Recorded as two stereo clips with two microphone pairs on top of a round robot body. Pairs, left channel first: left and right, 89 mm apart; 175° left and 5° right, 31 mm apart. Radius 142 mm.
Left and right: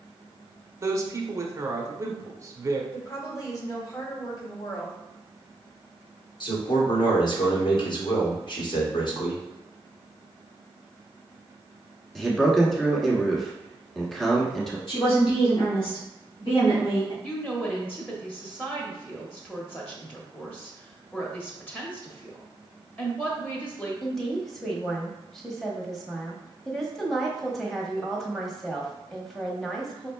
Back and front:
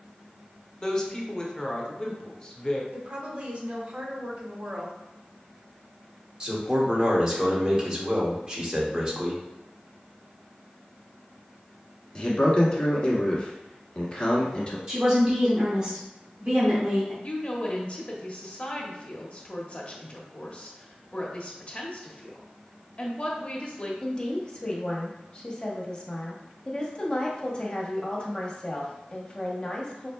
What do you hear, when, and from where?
0.8 s a man speaking: 125° right, 1.2 m
2.9 s a woman speaking: 40° left, 1.9 m
6.4 s a man speaking: 60° left, 1.8 m
12.2 s a man speaking: 175° right, 1.6 m
14.9 s a woman speaking: 50° left, 2 m
17.2 s a woman speaking: 165° left, 1.4 m
24.0 s a woman speaking: 170° right, 1.4 m